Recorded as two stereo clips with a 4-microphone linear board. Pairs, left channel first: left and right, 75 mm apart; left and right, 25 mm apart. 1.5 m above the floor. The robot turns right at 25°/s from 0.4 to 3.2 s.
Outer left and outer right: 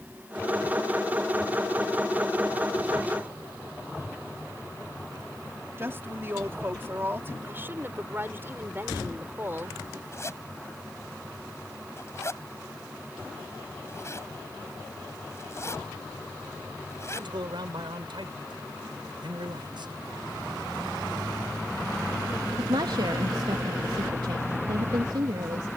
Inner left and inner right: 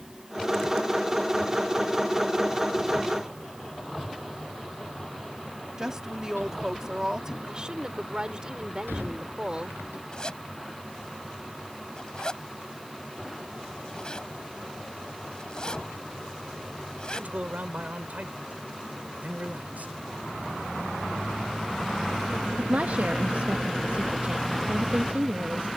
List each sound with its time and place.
5.8 s a woman speaking: 30° right (ahead or behind)
7.4 s a woman speaking: 30° right (ahead or behind)
10.1 s a zipper: 35° left (ahead or behind)
17.1 s a man speaking: 80° right
22.6 s a woman speaking: 85° right